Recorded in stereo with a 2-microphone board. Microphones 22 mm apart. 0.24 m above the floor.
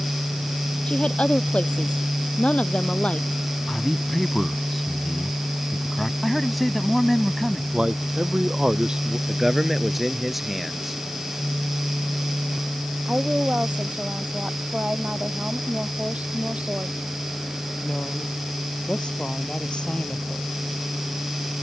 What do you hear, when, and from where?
0.9 s a woman speaking: 70° left (ahead or behind)
3.7 s a man speaking: 5° left (ahead or behind)
6.2 s a man speaking: centre (ahead or behind)
7.7 s a man speaking: 45° right (ahead or behind)
9.3 s a man speaking: 15° right (ahead or behind)
13.1 s a woman speaking: 80° right
17.8 s a woman speaking: 45° left (ahead or behind)